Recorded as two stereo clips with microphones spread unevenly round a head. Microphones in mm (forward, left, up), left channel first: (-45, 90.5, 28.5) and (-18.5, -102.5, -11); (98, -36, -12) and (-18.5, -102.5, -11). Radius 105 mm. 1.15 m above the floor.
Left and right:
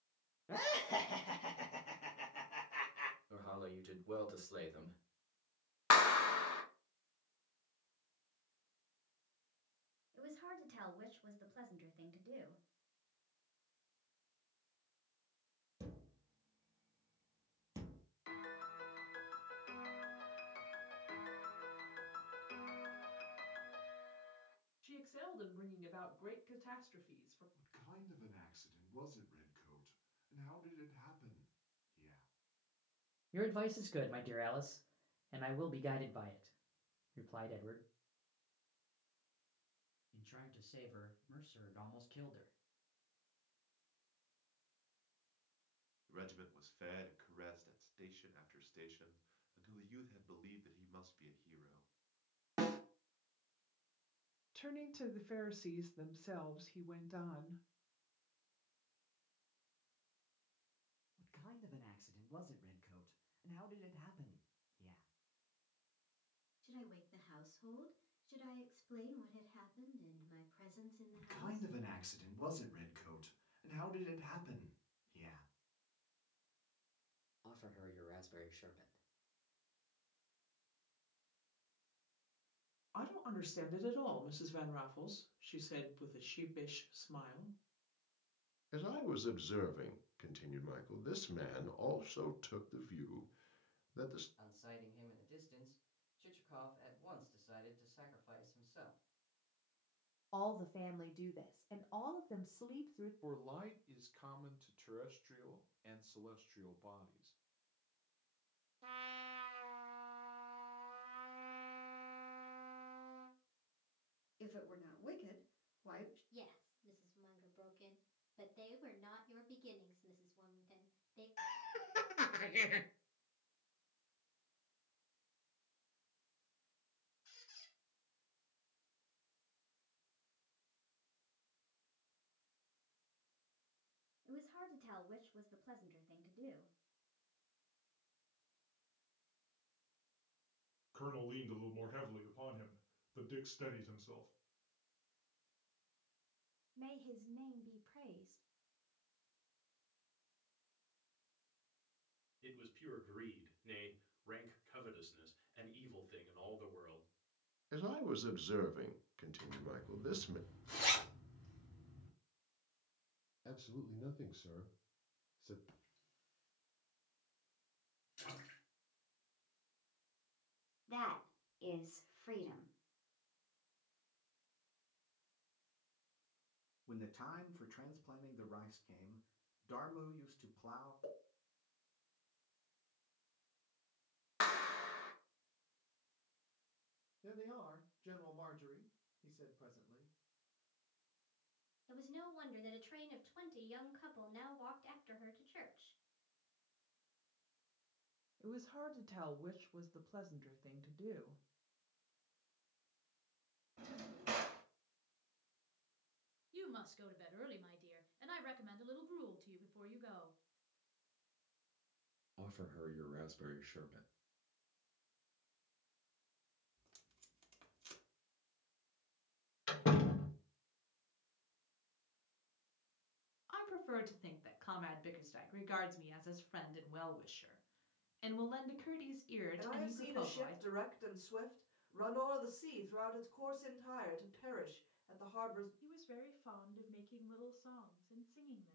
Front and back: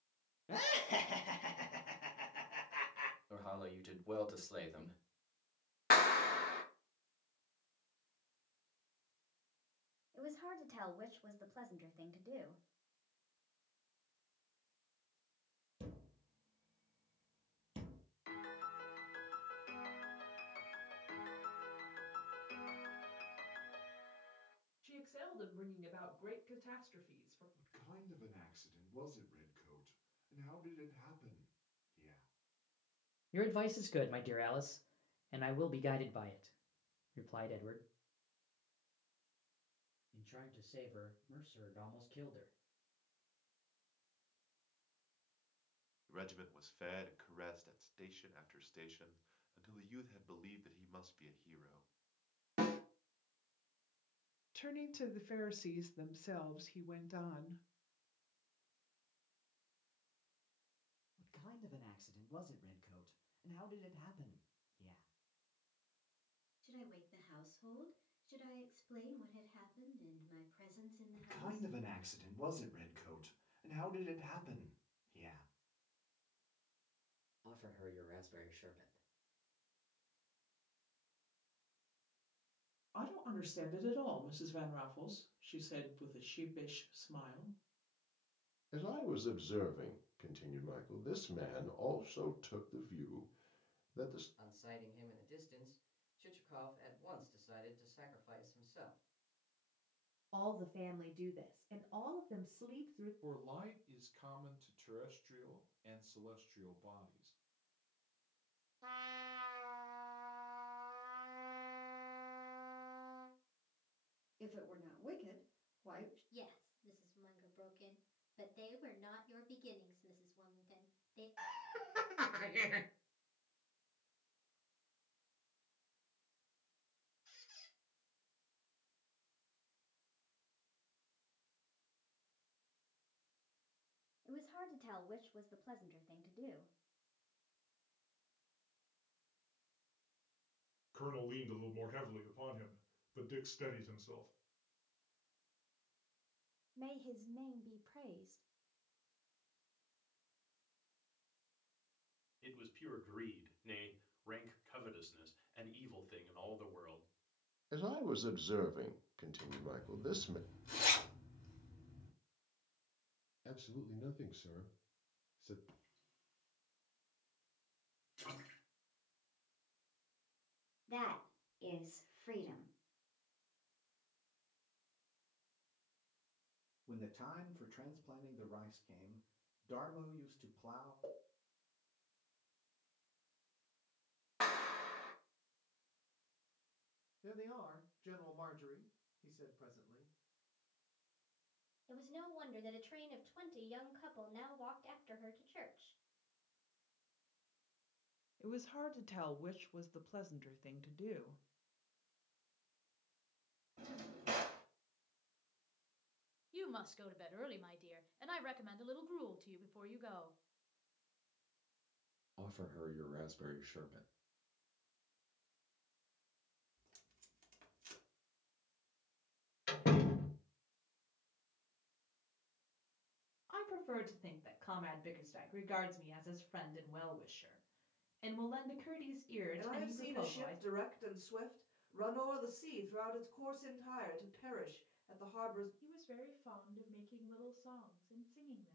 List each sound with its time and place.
0.5 s laughter: 10° left, 1.1 m; by 3.2 s 40° left, 2 m
3.3 s a man speaking: 60° right, 1.8 m
5.9 s a clap: 80° left, 0.9 m
10.1 s a woman speaking: 85° right, 1.4 m
15.8 s a thud: 160° right, 1.4 m
18.3 s a piano: 55° left, 0.6 m
24.8 s a woman speaking: 105° left, 2 m
27.6 s a man speaking: 90° left, 2 m
33.3 s a man speaking: 5° right, 0.6 m
40.1 s a man speaking: 85° left, 0.9 m
46.1 s a man speaking: 65° right, 1.0 m
52.6 s a snare drum: 155° right, 1.4 m
54.5 s a woman speaking: 10° left, 0.7 m
61.2 s a man speaking: 10° left, 0.7 m
66.6 s a woman speaking: 55° left, 1.9 m
71.1 s a man speaking: 110° left, 1.8 m
77.4 s a man speaking: 175° left, 1.3 m
82.9 s a woman speaking: 95° left, 1.7 m
88.7 s a man speaking: 80° left, 0.6 m
94.4 s a man speaking: 30° left, 2 m
100.3 s a woman speaking: 175° left, 0.6 m
103.2 s a man speaking: 150° right, 0.6 m
108.8 s a trumpet: 105° right, 0.6 m
114.4 s a woman speaking: 120° left, 1.4 m
116.3 s a woman speaking: 25° left, 2.0 m
121.4 s laughter: 130° left, 0.6 m
127.2 s a squeak: 90° left, 1.9 m
134.2 s a woman speaking: 50° right, 1.1 m
140.9 s a man speaking: 30° left, 2 m
146.8 s a woman speaking: 80° right, 0.6 m
152.4 s a man speaking: 60° right, 1.7 m
157.7 s a man speaking: 90° right, 0.8 m
159.4 s a zipper: 30° left, 2 m
163.4 s a man speaking: 20° left, 0.6 m
165.7 s a splash: 125° left, 1.6 m
170.9 s a woman speaking: 65° left, 1.6 m
176.9 s a man speaking: 105° left, 1.1 m
181.0 s a pop: 105° left, 2 m
184.4 s a clap: 120° left, 1.0 m
187.2 s a man speaking: 30° left, 1.0 m
191.9 s a woman speaking: 110° left, 2 m
198.4 s a woman speaking: 10° right, 0.6 m
203.8 s a drawer: 135° right, 1.5 m
206.5 s a woman speaking: 65° right, 0.9 m
212.4 s a man speaking: 95° right, 0.7 m
216.8 s tape being pulled: 145° right, 1.2 m
219.7 s a door slam: 60° left, 1.2 m
223.5 s a woman speaking: 105° left, 1.1 m
229.6 s a woman speaking: 65° left, 1.6 m
235.8 s a woman speaking: 85° left, 1.3 m